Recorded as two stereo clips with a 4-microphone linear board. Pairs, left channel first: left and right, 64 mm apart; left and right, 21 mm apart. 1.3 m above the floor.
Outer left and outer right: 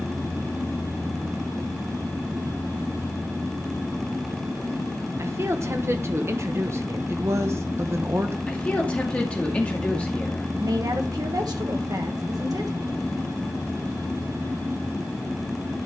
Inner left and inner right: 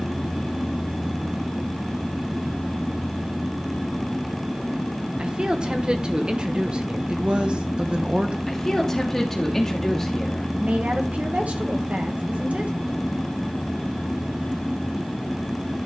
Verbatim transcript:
I feel tempted to introduce here. It was of an order. I feel tempted to introduce here. Made out of pure vegetable fat, isn't it?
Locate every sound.
5.2 s a man speaking: 45° right (ahead or behind), 1.2 m
7.1 s a woman speaking: 45° right (ahead or behind), 1.2 m
8.5 s a man speaking: 20° left (ahead or behind), 2.5 m
10.6 s a woman speaking: 75° right (ahead or behind), 1.3 m